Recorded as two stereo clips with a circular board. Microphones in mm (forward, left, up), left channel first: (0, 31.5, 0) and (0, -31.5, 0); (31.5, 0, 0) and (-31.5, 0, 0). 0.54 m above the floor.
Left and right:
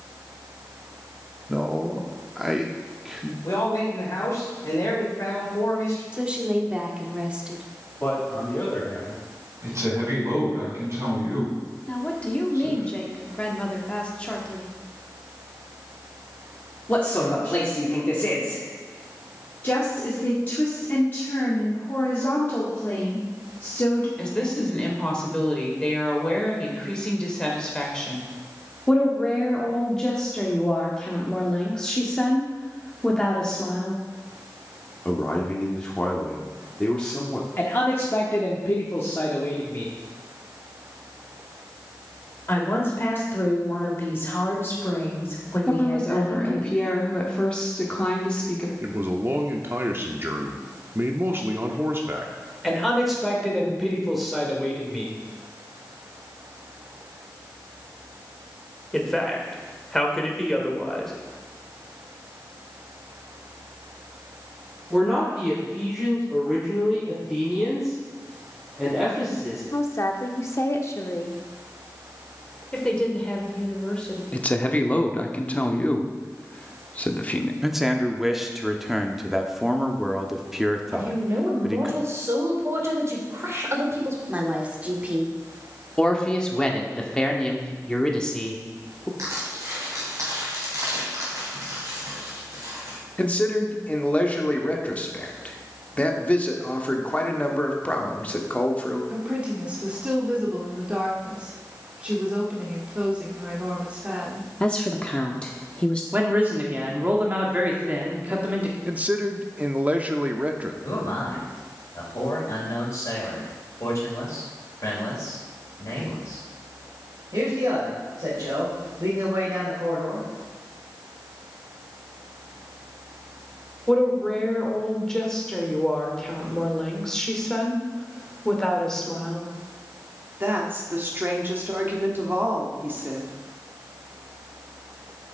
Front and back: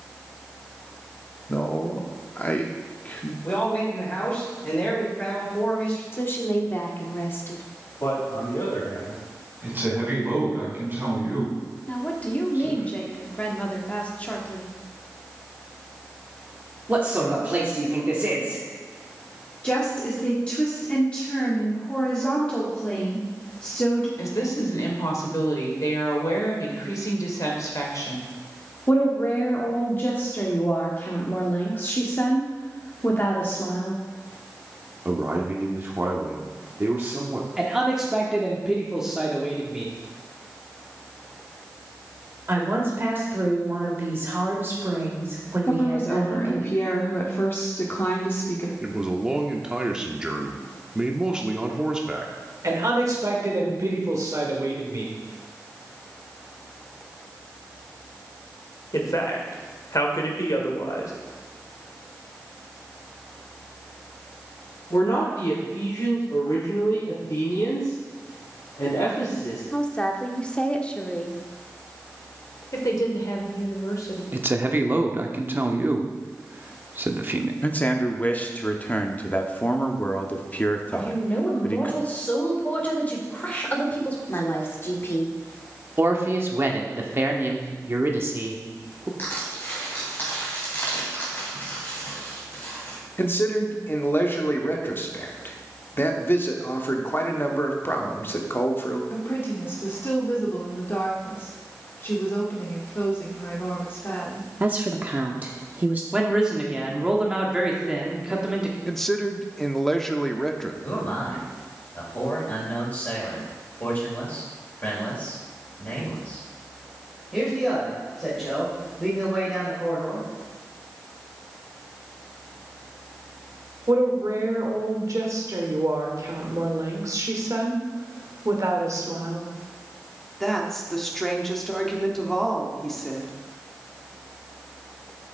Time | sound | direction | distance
1.5 | a man speaking | 10° right | 0.7 m
3.4 | a man speaking | 55° left | 2.5 m
6.1 | a woman speaking | 25° right | 1.2 m
8.0 | a man speaking | 30° left | 4 m
9.6 | a man speaking | 120° right | 4.5 m
11.9 | a woman speaking | 40° left | 1.3 m
16.9 | a man speaking | 140° left | 1.5 m
19.6 | a woman speaking | 60° left | 1.5 m
24.2 | a woman speaking | 15° left | 2.0 m
28.9 | a woman speaking | 20° left | 1.1 m
35.0 | a man speaking | 155° left | 1.0 m
37.6 | a man speaking | 105° left | 1.0 m
42.5 | a woman speaking | 135° left | 2.5 m
45.7 | a woman speaking | 25° left | 1.0 m
48.8 | a man speaking | 110° right | 0.8 m
52.6 | a man speaking | straight behind | 1.8 m
58.9 | a man speaking | 5° left | 1.6 m
64.9 | a man speaking | 10° right | 3.5 m
69.7 | a woman speaking | 70° left | 0.9 m
72.7 | a woman speaking | 15° left | 1.4 m
74.3 | a man speaking | 145° left | 0.8 m
77.6 | a man speaking | 10° right | 0.8 m
80.9 | a woman speaking | 60° right | 1.9 m
84.3 | a woman speaking | 30° right | 1.4 m
86.0 | a man speaking | 160° left | 1.1 m
89.2 | crushing | 55° right | 3 m
93.2 | a man speaking | 30° left | 1.0 m
99.1 | a woman speaking | 30° right | 1.3 m
104.6 | a woman speaking | 150° left | 0.7 m
106.1 | a man speaking | 115° right | 1.1 m
108.9 | a man speaking | 75° right | 0.6 m
110.8 | a man speaking | 55° left | 2.5 m
117.3 | a man speaking | 90° right | 2.5 m
123.9 | a woman speaking | 170° left | 1.6 m
130.4 | a woman speaking | 80° right | 1.2 m